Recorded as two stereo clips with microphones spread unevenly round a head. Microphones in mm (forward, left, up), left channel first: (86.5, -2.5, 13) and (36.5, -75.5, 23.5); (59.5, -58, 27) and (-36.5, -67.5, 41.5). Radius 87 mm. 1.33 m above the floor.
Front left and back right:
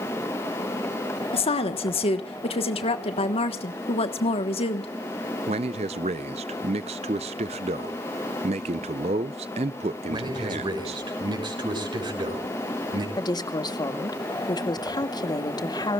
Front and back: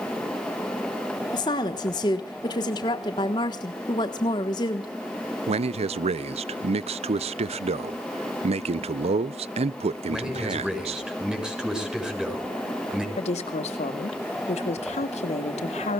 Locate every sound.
1.3 s a woman speaking: 60° left, 1.3 m
5.5 s a man speaking: 160° right, 0.5 m
10.1 s a man speaking: 95° right, 6.5 m
13.2 s a woman speaking: 15° left, 1.9 m